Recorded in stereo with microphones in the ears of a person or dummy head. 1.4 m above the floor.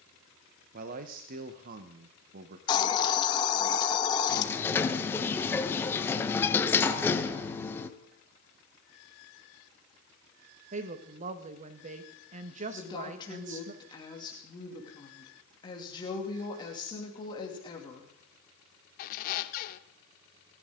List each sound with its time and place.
0.7 s a man speaking: 50° right (ahead or behind), 1.1 m
2.7 s a hiss: 30° left (ahead or behind), 1.8 m
4.3 s a sliding door: 15° left (ahead or behind), 1.2 m
10.7 s a woman speaking: 40° right (ahead or behind), 1.3 m
12.7 s a woman speaking: 25° left (ahead or behind), 2.5 m
19.0 s a squeak: 55° left (ahead or behind), 1.0 m